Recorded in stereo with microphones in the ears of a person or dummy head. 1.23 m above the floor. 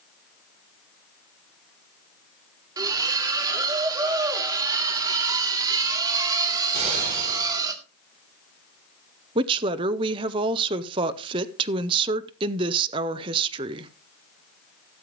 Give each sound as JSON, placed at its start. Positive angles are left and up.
{"t": 2.8, "sound": "a splash", "side_deg": -15, "distance_m": 2.0}
{"t": 6.7, "sound": "an explosion", "side_deg": -35, "distance_m": 4.5}
{"t": 9.3, "sound": "a woman speaking", "side_deg": -25, "distance_m": 0.8}